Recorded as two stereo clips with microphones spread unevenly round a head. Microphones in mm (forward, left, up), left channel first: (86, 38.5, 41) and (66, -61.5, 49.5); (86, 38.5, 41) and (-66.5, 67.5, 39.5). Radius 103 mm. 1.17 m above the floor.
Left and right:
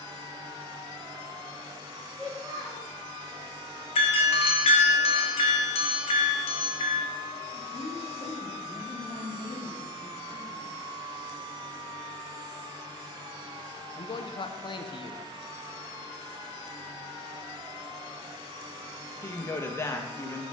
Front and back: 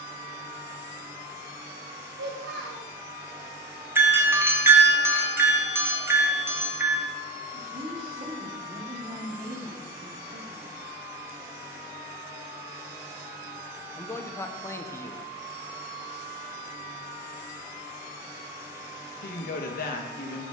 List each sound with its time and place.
2.2 s a child speaking: 165° left, 3.5 m
4.0 s a doorbell: 95° left, 1.2 m
7.5 s a woman speaking: 120° left, 3 m
14.0 s a man speaking: 60° left, 0.9 m
19.2 s a woman speaking: 15° left, 1.4 m